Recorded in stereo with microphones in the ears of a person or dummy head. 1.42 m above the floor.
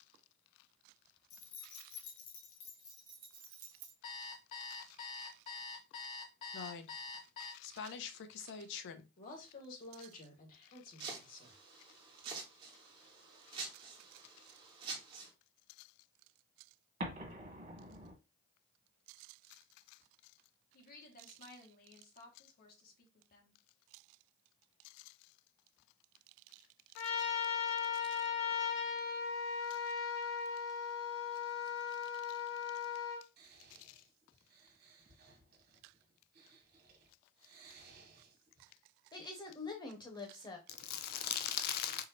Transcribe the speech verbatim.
Nine. Spanish fricasseed shrimp. Ross feels larger and handsomer than so. He greeted them smilingly and stopped his horse to speak with them. It isn't living to live, sir.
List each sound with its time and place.
1.3 s keys jangling: 65° left (ahead or behind), 1.6 m; by 3.9 s 45° right (ahead or behind), 0.9 m
4.0 s an alarm clock: 20° left (ahead or behind), 0.6 m
6.5 s a woman speaking: 70° left (ahead or behind), 0.7 m
9.2 s a woman speaking: 55° left (ahead or behind), 2 m
11.0 s chopping: 30° right (ahead or behind), 1.4 m
17.0 s an explosion: 50° right (ahead or behind), 2 m
20.7 s a woman speaking: 55° left (ahead or behind), 2 m
26.9 s a trumpet: 60° left (ahead or behind), 1.2 m
33.4 s whispering: 55° right (ahead or behind), 1.8 m
39.1 s a woman speaking: 20° left (ahead or behind), 0.9 m
40.7 s crumpling: 55° left (ahead or behind), 0.5 m